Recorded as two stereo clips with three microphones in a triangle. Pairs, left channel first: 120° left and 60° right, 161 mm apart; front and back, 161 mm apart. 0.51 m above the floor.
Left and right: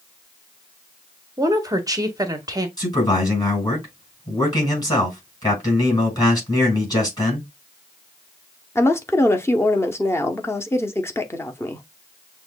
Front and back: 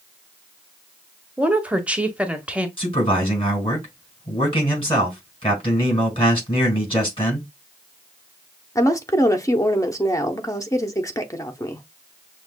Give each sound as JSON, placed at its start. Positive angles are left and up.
{"t": 1.4, "sound": "a woman speaking", "azimuth_deg": -105, "distance_m": 0.9}
{"t": 2.8, "sound": "a man speaking", "azimuth_deg": 55, "distance_m": 4.5}
{"t": 8.8, "sound": "a woman speaking", "azimuth_deg": 55, "distance_m": 0.7}